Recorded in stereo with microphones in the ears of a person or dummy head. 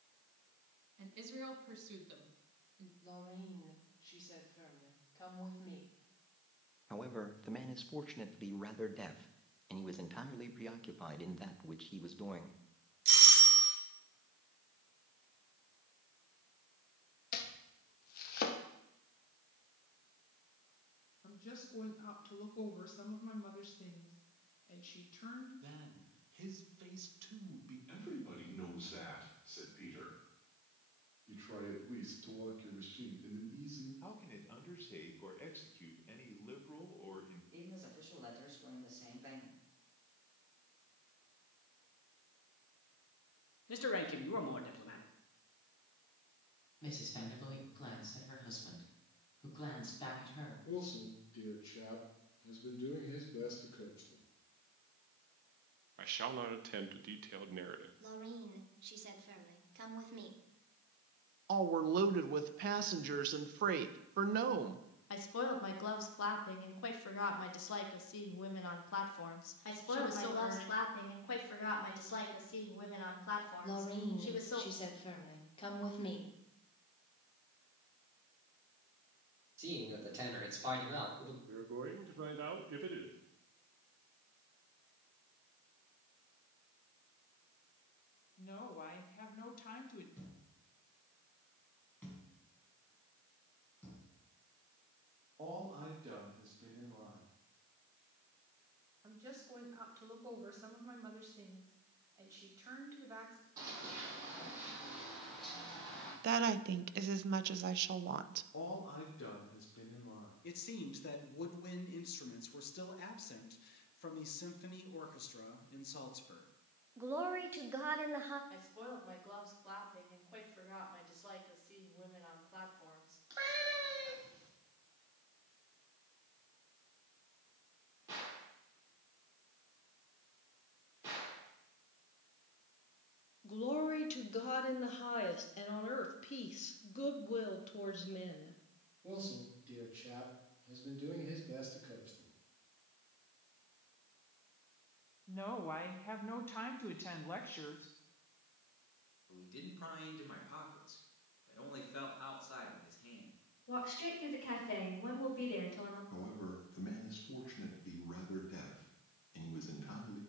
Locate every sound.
1.0 s a woman speaking: 65° right (ahead or behind), 1.7 m
3.0 s a woman speaking: 20° left (ahead or behind), 2.5 m
6.9 s a man speaking: centre (ahead or behind), 0.6 m
13.1 s a doorbell: 30° right (ahead or behind), 3 m
17.3 s chopping: 50° left (ahead or behind), 0.7 m
21.2 s a woman speaking: 40° left (ahead or behind), 1.0 m
25.6 s a man speaking: 65° right (ahead or behind), 1.5 m
27.9 s a man speaking: 5° left (ahead or behind), 3.5 m
31.3 s a man speaking: 20° right (ahead or behind), 3.5 m
34.0 s a man speaking: 10° left (ahead or behind), 1.2 m
37.5 s a man speaking: 20° right (ahead or behind), 4 m
43.7 s a man speaking: 70° left (ahead or behind), 1.0 m
46.8 s a woman speaking: 25° left (ahead or behind), 3 m
50.6 s a man speaking: 90° left, 1.8 m
56.0 s a man speaking: 50° right (ahead or behind), 0.6 m
58.0 s a woman speaking: 55° right (ahead or behind), 1.3 m
61.5 s a woman speaking: 50° right (ahead or behind), 0.6 m
65.1 s a woman speaking: 70° left (ahead or behind), 0.9 m
69.7 s a woman speaking: 80° left, 2 m
73.6 s a woman speaking: 25° left (ahead or behind), 1.5 m
79.6 s a man speaking: 20° right (ahead or behind), 3 m
81.5 s a man speaking: 70° right (ahead or behind), 0.9 m
88.4 s a woman speaking: 45° left (ahead or behind), 1.2 m
90.2 s a thud: 5° left (ahead or behind), 2.5 m
95.4 s a man speaking: 35° right (ahead or behind), 1.8 m
99.0 s a woman speaking: 15° right (ahead or behind), 1.6 m
103.6 s running footsteps: 25° right (ahead or behind), 3 m; by 106.1 s 5° left (ahead or behind), 3 m
106.2 s a woman speaking: 55° right (ahead or behind), 0.5 m
108.5 s a man speaking: 70° left (ahead or behind), 1.3 m
110.4 s a man speaking: 50° left (ahead or behind), 1.1 m
117.0 s a woman speaking: 15° right (ahead or behind), 0.9 m
118.5 s a woman speaking: 5° right (ahead or behind), 4 m
123.3 s a cat meowing: 20° right (ahead or behind), 1.6 m
128.1 s a gunshot: 20° right (ahead or behind), 3.5 m
133.4 s a woman speaking: 35° left (ahead or behind), 0.9 m
139.0 s a man speaking: 15° right (ahead or behind), 3 m
145.3 s a woman speaking: 10° left (ahead or behind), 0.9 m
149.3 s a man speaking: 85° left, 1.9 m
153.7 s a woman speaking: 60° left (ahead or behind), 2.5 m
156.1 s a man speaking: 75° left (ahead or behind), 1.8 m